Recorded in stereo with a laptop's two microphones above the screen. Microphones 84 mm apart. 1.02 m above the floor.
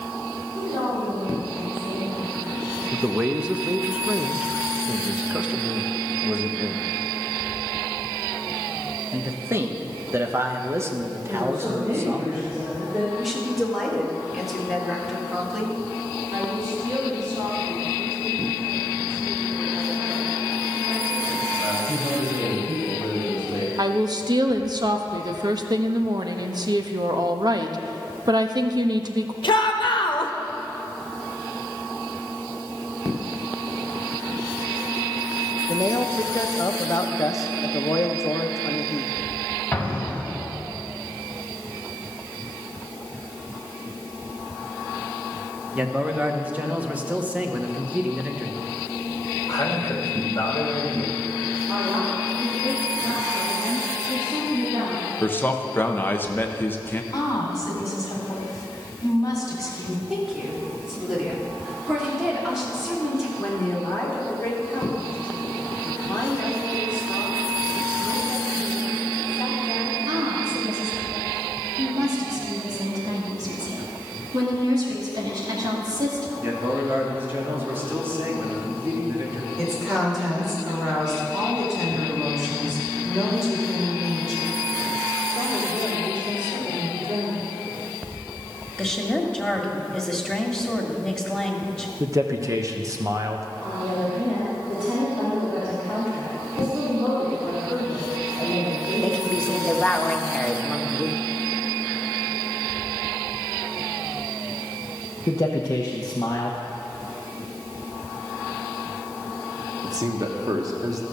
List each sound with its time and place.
0.5 s a woman speaking: 10° right (ahead or behind), 5.5 m
2.9 s a man speaking: 15° right (ahead or behind), 0.5 m
9.1 s a man speaking: 30° right (ahead or behind), 0.9 m
11.3 s a woman speaking: 20° right (ahead or behind), 3 m
13.2 s a woman speaking: centre (ahead or behind), 1.8 m
16.3 s a woman speaking: 35° right (ahead or behind), 5 m
21.5 s a man speaking: 55° right (ahead or behind), 4.5 m
23.8 s a woman speaking: 55° right (ahead or behind), 1.0 m
29.4 s a shout: 70° left (ahead or behind), 1.1 m
35.7 s a man speaking: 40° left (ahead or behind), 0.9 m
39.7 s an explosion: 25° left (ahead or behind), 1.2 m
45.8 s a man speaking: 20° right (ahead or behind), 1.3 m
49.5 s a man speaking: 45° left (ahead or behind), 2 m
51.7 s a woman speaking: 30° right (ahead or behind), 2 m
55.2 s a man speaking: 25° left (ahead or behind), 0.7 m
57.1 s a woman speaking: 45° left (ahead or behind), 2.5 m
60.1 s a woman speaking: 5° right (ahead or behind), 3 m
63.4 s a woman speaking: 25° left (ahead or behind), 2.5 m
70.1 s a woman speaking: 50° right (ahead or behind), 2.5 m
76.4 s a man speaking: 25° right (ahead or behind), 2 m
79.6 s a woman speaking: 5° right (ahead or behind), 3.5 m
85.3 s a woman speaking: 80° right, 3.5 m
88.8 s a woman speaking: 5° left (ahead or behind), 2 m
92.0 s a man speaking: 40° right (ahead or behind), 1.1 m
93.6 s a woman speaking: 5° right (ahead or behind), 2.5 m
99.0 s a woman speaking: 10° left (ahead or behind), 1.3 m
105.3 s a man speaking: 40° left (ahead or behind), 0.8 m
109.8 s a man speaking: 50° right (ahead or behind), 1.5 m